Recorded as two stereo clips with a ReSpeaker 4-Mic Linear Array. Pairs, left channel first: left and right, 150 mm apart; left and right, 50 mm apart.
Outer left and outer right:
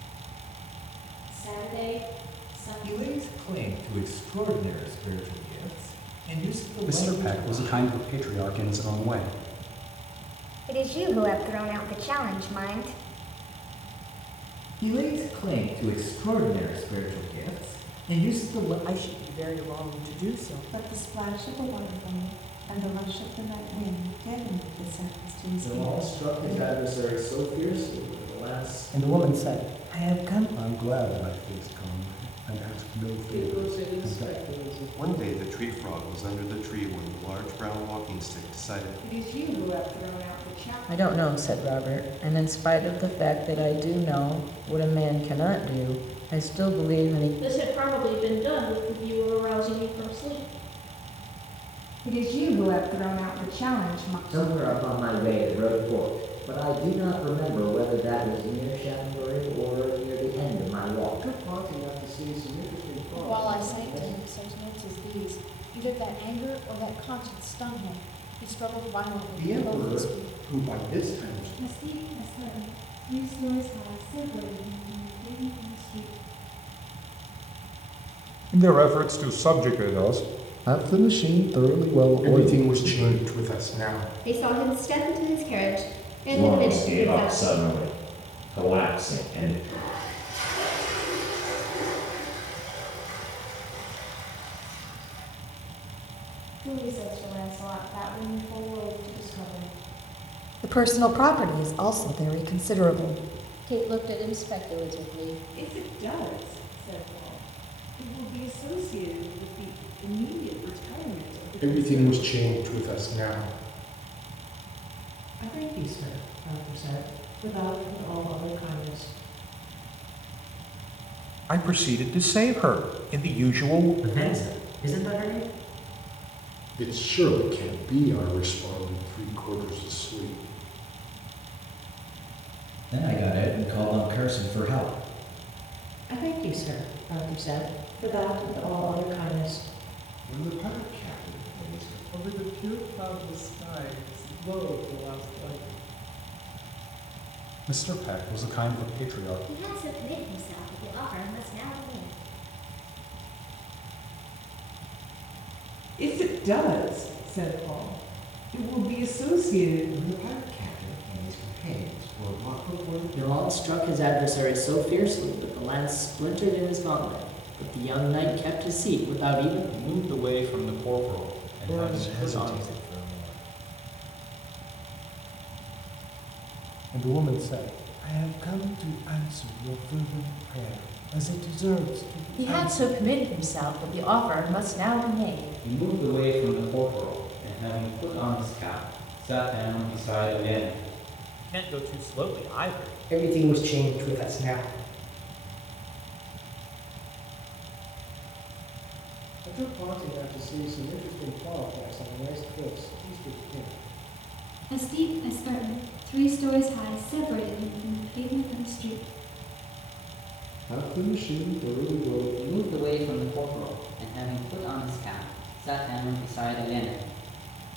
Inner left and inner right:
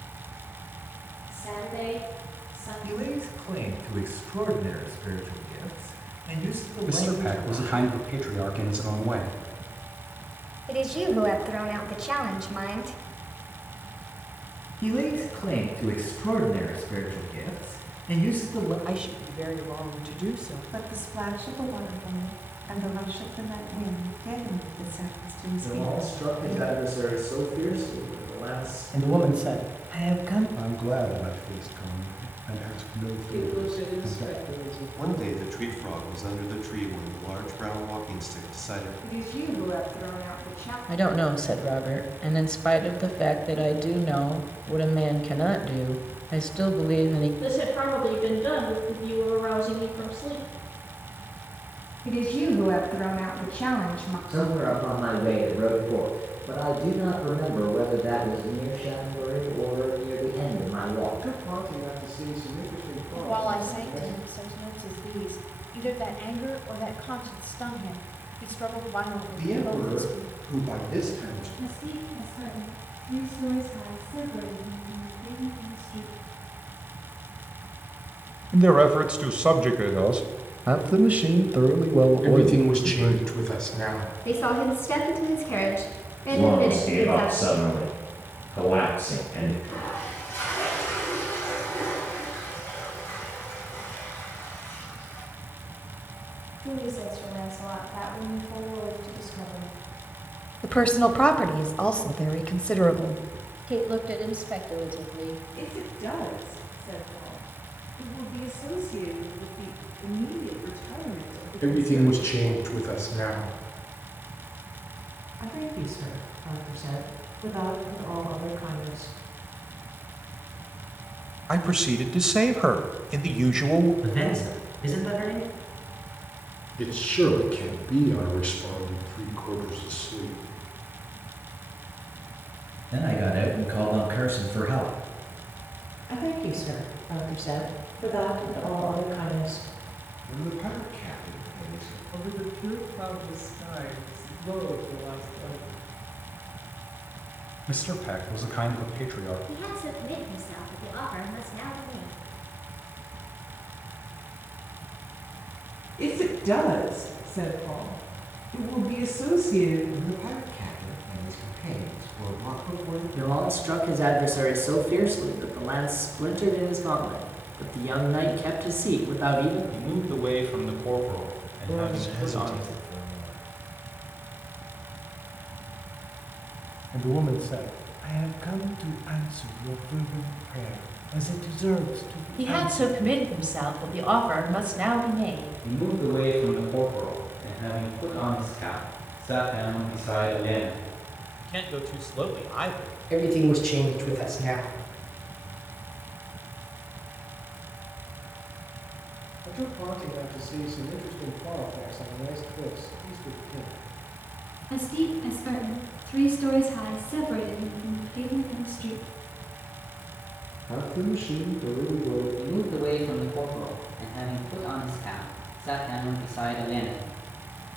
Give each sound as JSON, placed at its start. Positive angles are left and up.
{"t": 1.3, "sound": "a woman speaking", "side_deg": 60, "distance_m": 4.5}
{"t": 2.8, "sound": "a man speaking", "side_deg": -45, "distance_m": 2.5}
{"t": 6.9, "sound": "a man speaking", "side_deg": -25, "distance_m": 1.3}
{"t": 10.7, "sound": "a woman speaking", "side_deg": -10, "distance_m": 1.3}
{"t": 14.8, "sound": "a man speaking", "side_deg": 35, "distance_m": 2.5}
{"t": 18.9, "sound": "a woman speaking", "side_deg": -20, "distance_m": 1.2}
{"t": 20.7, "sound": "a woman speaking", "side_deg": -35, "distance_m": 2.5}
{"t": 25.6, "sound": "a man speaking", "side_deg": -40, "distance_m": 2.5}
{"t": 28.9, "sound": "a man speaking", "side_deg": -20, "distance_m": 1.6}
{"t": 30.6, "sound": "a man speaking", "side_deg": -20, "distance_m": 1.9}
{"t": 33.3, "sound": "a woman speaking", "side_deg": 25, "distance_m": 5.0}
{"t": 35.0, "sound": "a man speaking", "side_deg": 5, "distance_m": 1.8}
{"t": 39.0, "sound": "a woman speaking", "side_deg": 65, "distance_m": 3.5}
{"t": 40.9, "sound": "a woman speaking", "side_deg": 20, "distance_m": 1.0}
{"t": 47.4, "sound": "a woman speaking", "side_deg": 65, "distance_m": 3.0}
{"t": 52.0, "sound": "a woman speaking", "side_deg": 30, "distance_m": 1.8}
{"t": 54.3, "sound": "a man speaking", "side_deg": -15, "distance_m": 3.0}
{"t": 61.1, "sound": "a man speaking", "side_deg": -25, "distance_m": 3.0}
{"t": 63.1, "sound": "a woman speaking", "side_deg": 35, "distance_m": 1.5}
{"t": 69.3, "sound": "a man speaking", "side_deg": -10, "distance_m": 5.0}
{"t": 71.6, "sound": "a woman speaking", "side_deg": -45, "distance_m": 6.5}
{"t": 78.5, "sound": "a man speaking", "side_deg": -20, "distance_m": 0.9}
{"t": 80.7, "sound": "a man speaking", "side_deg": -30, "distance_m": 1.0}
{"t": 82.2, "sound": "a man speaking", "side_deg": 20, "distance_m": 2.5}
{"t": 84.2, "sound": "a woman speaking", "side_deg": 55, "distance_m": 2.5}
{"t": 86.3, "sound": "a man speaking", "side_deg": 45, "distance_m": 4.5}
{"t": 89.6, "sound": "a toilet flushing", "side_deg": 50, "distance_m": 6.0}
{"t": 96.6, "sound": "a woman speaking", "side_deg": 10, "distance_m": 2.5}
{"t": 100.6, "sound": "a woman speaking", "side_deg": 25, "distance_m": 0.9}
{"t": 103.7, "sound": "a woman speaking", "side_deg": -30, "distance_m": 1.1}
{"t": 105.5, "sound": "a woman speaking", "side_deg": 55, "distance_m": 5.5}
{"t": 111.6, "sound": "a man speaking", "side_deg": 70, "distance_m": 3.5}
{"t": 115.4, "sound": "a woman speaking", "side_deg": -55, "distance_m": 1.8}
{"t": 121.5, "sound": "a man speaking", "side_deg": -10, "distance_m": 1.0}
{"t": 124.0, "sound": "a man speaking", "side_deg": 25, "distance_m": 4.0}
{"t": 126.8, "sound": "a man speaking", "side_deg": 30, "distance_m": 3.0}
{"t": 132.9, "sound": "a man speaking", "side_deg": -50, "distance_m": 3.5}
{"t": 136.1, "sound": "a woman speaking", "side_deg": 80, "distance_m": 4.5}
{"t": 140.3, "sound": "a man speaking", "side_deg": 45, "distance_m": 6.0}
{"t": 142.1, "sound": "a woman speaking", "side_deg": -25, "distance_m": 1.6}
{"t": 147.7, "sound": "a man speaking", "side_deg": 35, "distance_m": 1.2}
{"t": 149.5, "sound": "a woman speaking", "side_deg": 60, "distance_m": 3.5}
{"t": 156.0, "sound": "a woman speaking", "side_deg": 50, "distance_m": 2.5}
{"t": 159.9, "sound": "a man speaking", "side_deg": -55, "distance_m": 2.5}
{"t": 163.1, "sound": "a man speaking", "side_deg": -45, "distance_m": 2.0}
{"t": 169.7, "sound": "a man speaking", "side_deg": -30, "distance_m": 1.8}
{"t": 171.7, "sound": "a man speaking", "side_deg": 0, "distance_m": 1.3}
{"t": 176.9, "sound": "a man speaking", "side_deg": 30, "distance_m": 1.5}
{"t": 182.4, "sound": "a woman speaking", "side_deg": -25, "distance_m": 1.6}
{"t": 185.6, "sound": "a man speaking", "side_deg": 60, "distance_m": 4.5}
{"t": 191.4, "sound": "a man speaking", "side_deg": 15, "distance_m": 1.3}
{"t": 193.1, "sound": "a man speaking", "side_deg": 10, "distance_m": 4.5}
{"t": 199.4, "sound": "a man speaking", "side_deg": 25, "distance_m": 4.5}
{"t": 204.7, "sound": "a woman speaking", "side_deg": 40, "distance_m": 3.5}
{"t": 210.7, "sound": "a man speaking", "side_deg": 75, "distance_m": 4.0}
{"t": 212.4, "sound": "a man speaking", "side_deg": 45, "distance_m": 3.0}